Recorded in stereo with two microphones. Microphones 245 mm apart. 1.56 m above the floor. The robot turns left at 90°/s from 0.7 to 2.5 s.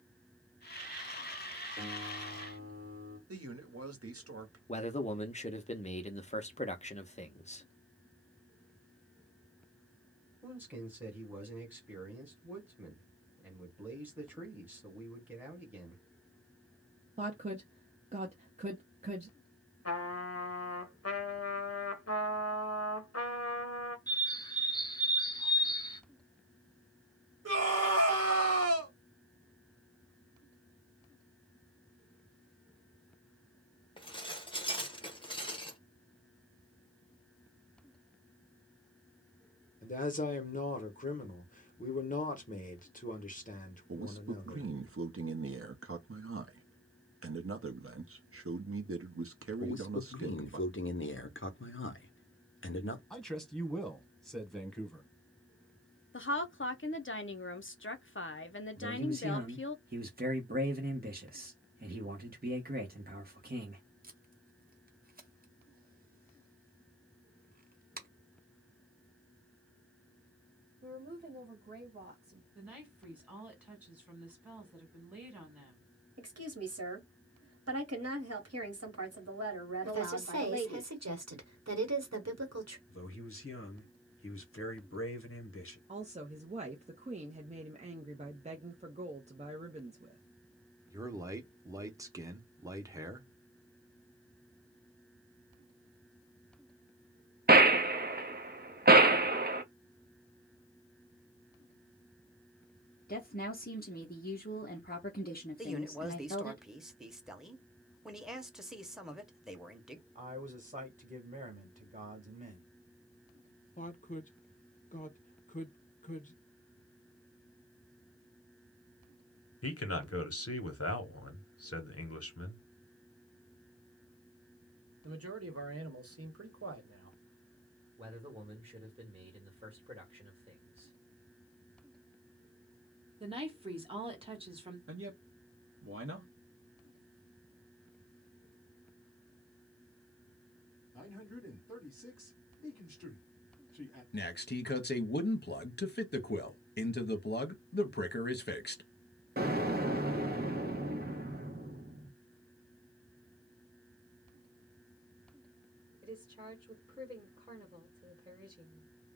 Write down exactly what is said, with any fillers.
The unit was the Storp. Whether the woman should have been made in the first production of Things. Moonskin said he was an experienced woodsman and would blaze the trees so we would get out again. God could, God could, could... As I am not a criminal, we were not made to understand one another. A wisp of green floating in the air caught my eye, and another glance showed me that it was carried on a stick. A wisp of green floating in the air caught my eye, and another... I trust you will, said Vancouver. The hall clock in the dining room struck five, and the Though dining bell pealed... He was very brave and ambitious, and he wanted to be a great and powerful king. We're moving over gray rocks. The knife frees all it touches from the spells that have been laid on them. Excuse me, sir, but I could not help hearing some parts of the letter read aloud by the lady. Professor Sayce has suggested that it is the biblical truth. Though he was young, he was very brave and ambitious. Also, his wife, the queen, had made him angry by begging for gold to buy ribbons with. You're light, light skin, light hair. Death now seemed to me the usual and proper condition of the things. The unit was the star piece, the Stelly. When he asked to see some of it, they were indignant. I was a sight to give merriment to gods and men. God could, God could, could... He cannot go to sea without one, said the Englishman. The majority of our animals seem pretty quiet now. Whether the woman should have been made in the first production of Things. The knife frees all it touches from... And yet, why not? nine hundred thirty-six Beacon Street. Next, he cuts a wooden plug to fit the quill. Into the plug, the pricker is fixed. It is charged with proving carnival to the Parisian.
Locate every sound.
1.8 s a guitar: 35° right, 1.1 m; by 3.2 s 100° right, 1.1 m
3.3 s a man speaking: 65° right (ahead or behind), 0.9 m
4.7 s a man speaking: 25° left (ahead or behind), 0.6 m
10.4 s a man speaking: 5° right (ahead or behind), 1.2 m
17.2 s a woman speaking: 25° right (ahead or behind), 0.5 m
19.9 s a trumpet: 65° left (ahead or behind), 0.7 m
24.1 s a bird: 15° left (ahead or behind), 0.6 m
27.4 s a scream: 75° right (ahead or behind), 1.1 m
34.0 s dishes clattering: 20° left (ahead or behind), 0.6 m
39.8 s a man speaking: 30° left (ahead or behind), 0.9 m
43.9 s a man speaking: 60° right (ahead or behind), 0.6 m
49.6 s a man speaking: 50° left (ahead or behind), 0.7 m
53.1 s a man speaking: centre (ahead or behind), 1.0 m
56.1 s a woman speaking: 50° left (ahead or behind), 0.6 m
58.8 s a man speaking: 35° right (ahead or behind), 0.6 m
64.0 s tape being pulled: 35° right (ahead or behind), 0.6 m
70.8 s a woman speaking: 30° right (ahead or behind), 1.1 m
72.5 s a woman speaking: 5° right (ahead or behind), 1.3 m
76.2 s a woman speaking: 70° right (ahead or behind), 1.0 m
79.8 s a woman speaking: 85° right, 1.1 m
82.9 s a man speaking: 55° left (ahead or behind), 0.9 m
85.9 s a woman speaking: 25° right (ahead or behind), 0.5 m
90.9 s a man speaking: 10° right (ahead or behind), 0.6 m
97.5 s a gunshot: 40° right (ahead or behind), 0.5 m
103.1 s a woman speaking: 35° left (ahead or behind), 0.6 m
105.6 s a man speaking: centre (ahead or behind), 0.7 m
110.2 s a man speaking: 30° right (ahead or behind), 0.9 m
113.8 s a woman speaking: 30° left (ahead or behind), 0.5 m
119.6 s a man speaking: 65° left (ahead or behind), 0.9 m
125.0 s a man speaking: 65° right (ahead or behind), 1.0 m
128.0 s a man speaking: 25° right (ahead or behind), 1.1 m
133.2 s a woman speaking: 20° right (ahead or behind), 0.9 m
134.9 s a man speaking: 55° right (ahead or behind), 0.7 m
140.9 s a man speaking: centre (ahead or behind), 1.1 m
144.1 s a man speaking: 40° left (ahead or behind), 0.6 m
149.4 s an explosion: 35° right (ahead or behind), 0.8 m
156.0 s a woman speaking: 20° right (ahead or behind), 1.1 m